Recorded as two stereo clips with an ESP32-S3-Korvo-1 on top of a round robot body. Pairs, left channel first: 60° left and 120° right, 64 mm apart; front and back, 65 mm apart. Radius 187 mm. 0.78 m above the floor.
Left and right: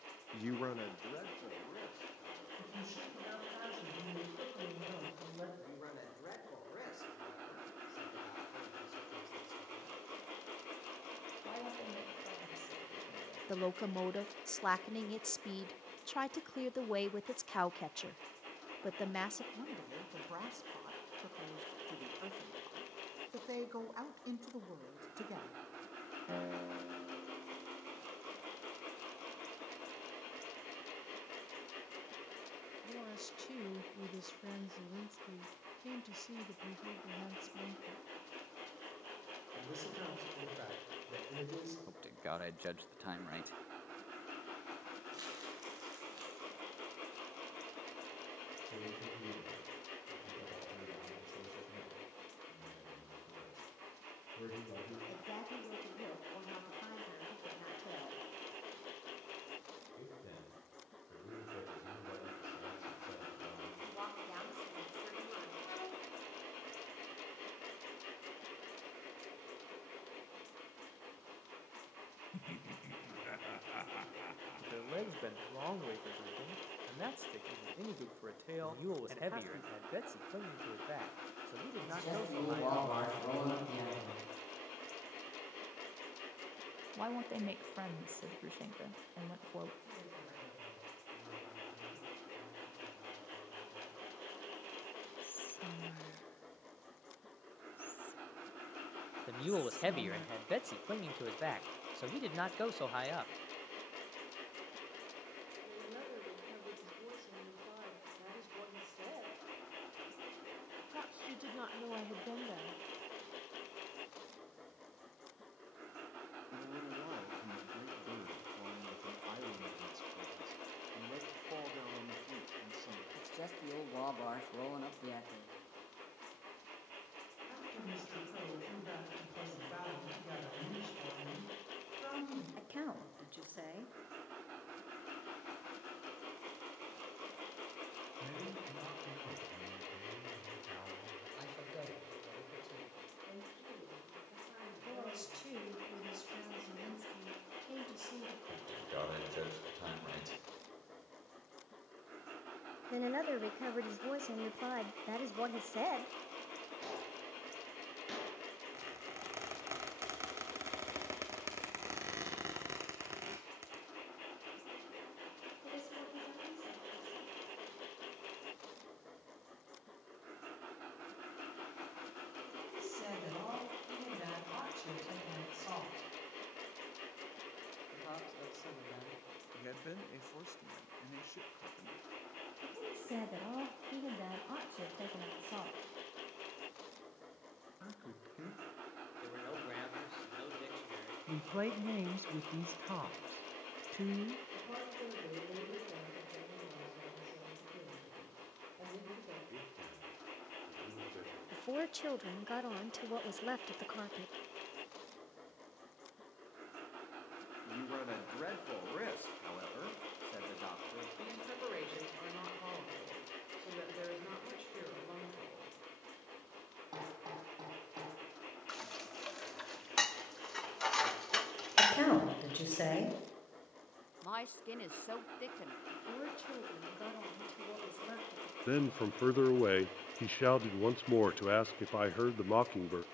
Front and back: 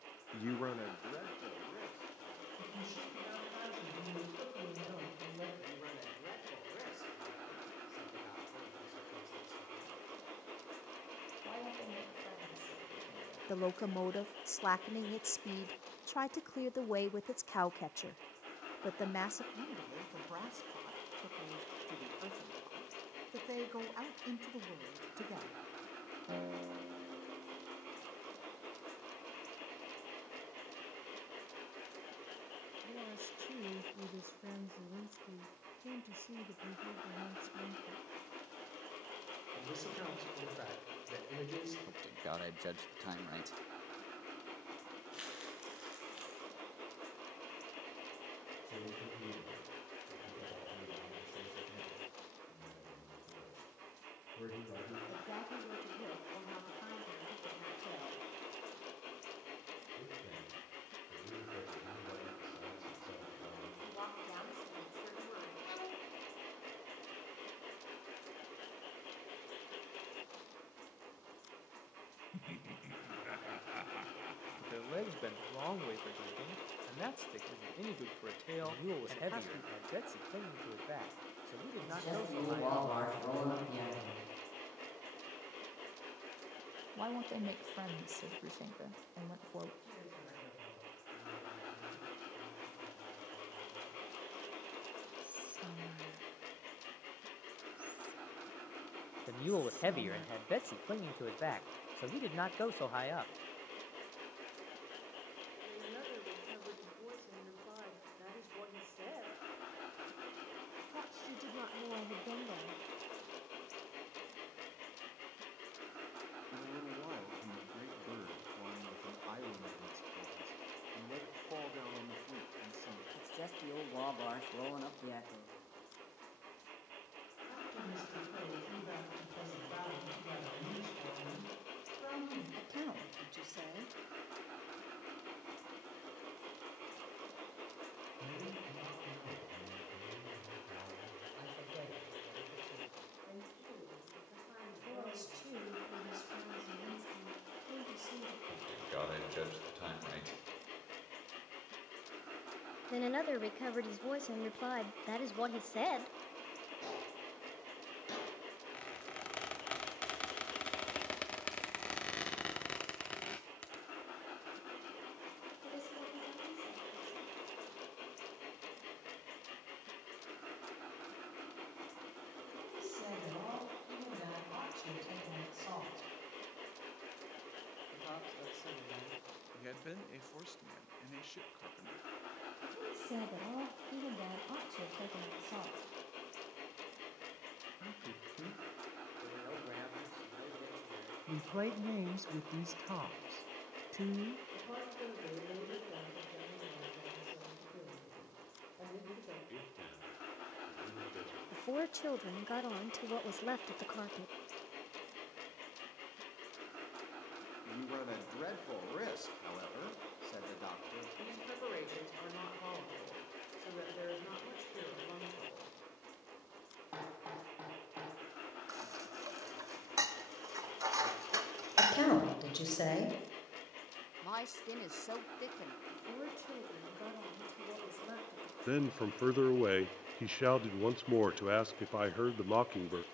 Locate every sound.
0.3 s a man speaking: 60° right, 0.5 m; by 2.5 s 60° left, 3 m
2.6 s a woman speaking: 155° right, 6 m
5.6 s a man speaking: 35° left, 4 m
11.4 s a woman speaking: 70° left, 4.5 m
13.5 s a woman speaking: 15° right, 0.5 m
19.5 s a woman speaking: 145° right, 1.7 m
26.3 s a guitar: 175° right, 0.7 m
32.8 s a woman speaking: 145° left, 1.0 m
39.5 s a man speaking: 85° right, 4 m
41.9 s a man speaking: 175° right, 0.9 m
45.1 s crumpling: 105° right, 4.5 m
48.6 s a man speaking: 45° left, 8.5 m
55.1 s a woman speaking: 40° left, 2 m
60.0 s a man speaking: 20° left, 4 m
63.8 s a woman speaking: 25° right, 3.5 m
65.6 s a violin: 20° left, 0.6 m
72.3 s laughter: 110° left, 1.6 m
74.6 s a man speaking: 70° right, 1.2 m
78.6 s a man speaking: 155° right, 1.1 m
81.8 s a man speaking: 35° left, 8.5 m
87.0 s a woman speaking: 170° right, 1.5 m
89.8 s a man speaking: 75° right, 8.5 m
95.2 s whispering: 115° left, 0.5 m
99.3 s a man speaking: 35° right, 0.7 m
105.7 s a woman speaking: 125° right, 2.5 m
110.9 s a woman speaking: 175° left, 1.5 m
116.5 s a man speaking: 130° right, 1.5 m
123.2 s a man speaking: 45° left, 1.8 m
127.5 s a woman speaking: 15° right, 7.5 m
132.6 s a woman speaking: straight behind, 2.5 m
138.2 s a man speaking: 175° left, 6 m
141.4 s a man speaking: 150° left, 4.5 m
143.2 s a woman speaking: 120° right, 6.5 m
144.8 s a woman speaking: 160° left, 6 m
148.5 s a man speaking: 105° right, 4.5 m
152.9 s a woman speaking: 75° right, 1.0 m
156.8 s a gunshot: 30° right, 8 m
158.7 s a squeak: 70° right, 0.6 m
165.6 s a woman speaking: 40° left, 5 m
172.5 s a woman speaking: 170° right, 6.5 m
177.9 s a man speaking: 35° left, 2.0 m
179.5 s a man speaking: 85° left, 1.1 m
182.6 s a woman speaking: straight behind, 2.0 m
187.8 s a man speaking: 35° right, 1.9 m
189.2 s a man speaking: 145° left, 3.5 m
191.3 s a woman speaking: 165° right, 1.2 m
194.5 s a woman speaking: 110° right, 4 m
199.5 s a man speaking: 80° right, 3 m
201.5 s a woman speaking: 30° right, 0.7 m
207.7 s a man speaking: straight ahead, 2 m
211.2 s a woman speaking: 45° right, 3.5 m
216.9 s hammering: 115° right, 8 m
218.7 s dishes clattering: 145° left, 1.2 m
221.8 s a woman speaking: 5° right, 4 m
224.2 s a woman speaking: 5° left, 0.8 m
225.9 s a woman speaking: 130° left, 3 m
228.7 s a man speaking: 115° left, 0.6 m